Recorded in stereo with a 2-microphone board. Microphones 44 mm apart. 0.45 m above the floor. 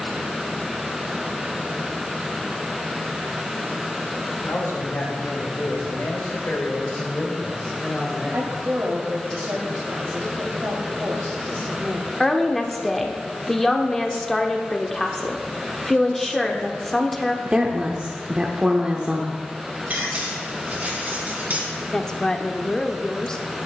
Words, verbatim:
Also, we have to do is manage superiors and weakness. I quarrel with the circumstances that felt forced to submit. Early next day, the young man started for the castle, feeling sure that some terrible... There it was, about four miles off. That's a bright little girl of yours.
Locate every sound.
4.5 s a man speaking: 60° left (ahead or behind), 3.5 m; by 8.5 s centre (ahead or behind), 3 m
8.3 s a woman speaking: 55° right (ahead or behind), 2.5 m
12.2 s a woman speaking: 5° left (ahead or behind), 0.9 m
17.4 s a woman speaking: 25° right (ahead or behind), 0.9 m
19.9 s cutlery clinking: 40° right (ahead or behind), 2.5 m
21.9 s a woman speaking: 15° left (ahead or behind), 0.7 m